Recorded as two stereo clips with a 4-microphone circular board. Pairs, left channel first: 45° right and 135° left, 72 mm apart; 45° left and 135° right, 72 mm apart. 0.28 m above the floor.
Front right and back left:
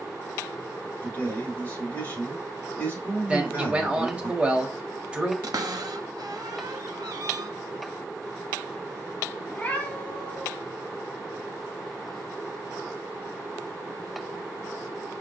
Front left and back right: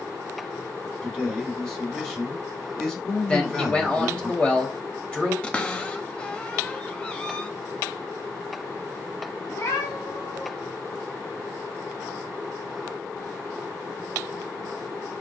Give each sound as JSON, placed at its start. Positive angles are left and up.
{"t": 1.0, "sound": "a man speaking", "azimuth_deg": -25, "distance_m": 1.7}
{"t": 3.3, "sound": "a man speaking", "azimuth_deg": 90, "distance_m": 0.9}
{"t": 5.4, "sound": "a cupboard door", "azimuth_deg": 115, "distance_m": 0.6}
{"t": 9.5, "sound": "a cat meowing", "azimuth_deg": 25, "distance_m": 0.9}